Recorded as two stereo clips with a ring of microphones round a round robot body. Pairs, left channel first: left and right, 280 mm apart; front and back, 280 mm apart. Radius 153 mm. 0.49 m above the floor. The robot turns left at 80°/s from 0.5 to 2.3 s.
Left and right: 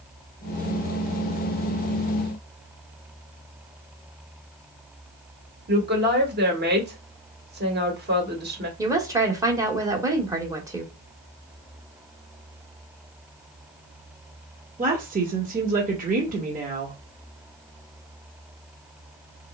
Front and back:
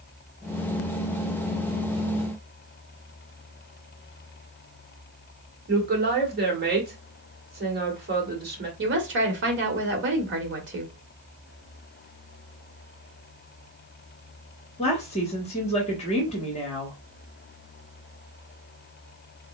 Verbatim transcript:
Look alive there, mate, sang out Father De Smet. You must try and find out where that wedding party went to. Last season seems like a dream to me now.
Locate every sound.
5.7 s a woman speaking: 135° right, 1.7 m
8.8 s a woman speaking: 165° right, 1.3 m
14.8 s a woman speaking: 50° right, 1.1 m